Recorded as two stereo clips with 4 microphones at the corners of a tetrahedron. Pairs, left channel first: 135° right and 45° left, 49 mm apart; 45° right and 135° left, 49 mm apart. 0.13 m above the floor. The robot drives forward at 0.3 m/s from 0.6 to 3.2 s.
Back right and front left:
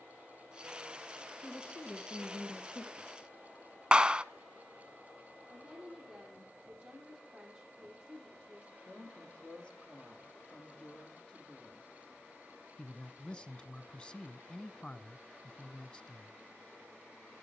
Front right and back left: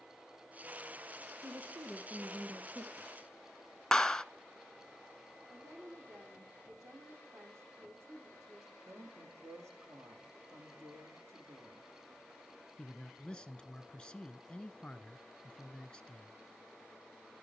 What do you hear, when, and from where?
1.4 s a woman speaking: 170° left, 2 m; by 3.1 s 175° left, 2.5 m
3.9 s a clap: 20° left, 1.0 m
5.5 s a woman speaking: 120° left, 6.5 m
8.8 s a woman speaking: 155° left, 7 m
12.8 s a man speaking: 95° right, 1.2 m